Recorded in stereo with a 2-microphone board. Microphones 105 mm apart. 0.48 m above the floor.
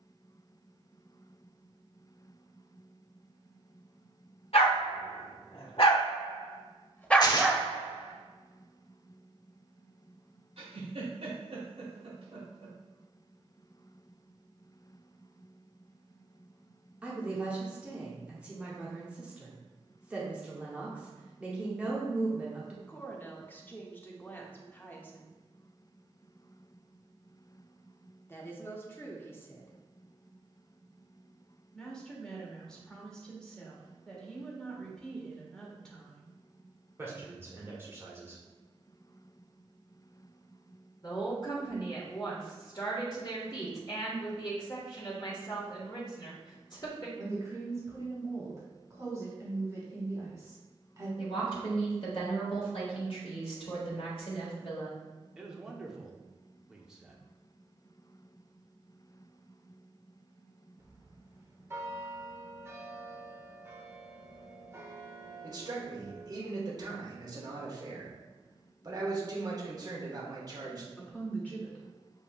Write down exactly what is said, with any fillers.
"I believe I shall stay and see my brother and sister," said Mr. Lennox, making no movement of... Coronel exchanged a glance with Hyacinth. "That is most true," he said. Master Meadowmouse promised himself that he would not repeat it another time. Questions and exercises. The whole company at once started to their feet, and, with the exception of myself and Ritzner, took the... When the cream is put in a mold, close it and move it in the ice. And they walked beneath the venerable flanking trees toward the Maxineff villa. "It is wonderful," Lief said. It struck me, even at the time, as an odd affair. But I was too much concerned about my charge upon the gibbet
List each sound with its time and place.
4.5 s a dog barking: 75° left (ahead or behind), 1.5 m; by 7.7 s 15° right (ahead or behind), 0.6 m
7.2 s tearing paper: 40° left (ahead or behind), 0.7 m
10.6 s a giggle: 65° right (ahead or behind), 1.3 m
17.0 s a woman speaking: 10° right (ahead or behind), 1.1 m
22.9 s a woman speaking: 20° left (ahead or behind), 0.7 m
28.3 s a woman speaking: 20° left (ahead or behind), 0.7 m
31.7 s a woman speaking: 5° left (ahead or behind), 1.3 m
37.0 s a man speaking: 20° right (ahead or behind), 1.2 m
41.0 s a woman speaking: 40° left (ahead or behind), 1.0 m
47.2 s a woman speaking: 30° right (ahead or behind), 1.4 m
51.2 s a woman speaking: 60° left (ahead or behind), 1.5 m
55.4 s a man speaking: 5° right (ahead or behind), 0.7 m
60.8 s a bell: 25° right (ahead or behind), 0.6 m
65.4 s a man speaking: 35° right (ahead or behind), 1.1 m
71.0 s a woman speaking: 15° left (ahead or behind), 1.0 m